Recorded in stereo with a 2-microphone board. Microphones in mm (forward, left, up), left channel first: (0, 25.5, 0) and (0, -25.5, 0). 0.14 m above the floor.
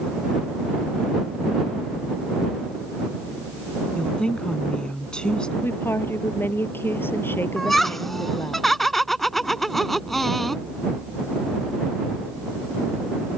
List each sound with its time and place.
4.0 s a woman speaking: 20° left (ahead or behind)
5.6 s a woman speaking: 50° left (ahead or behind)
7.6 s laughter: 5° left (ahead or behind)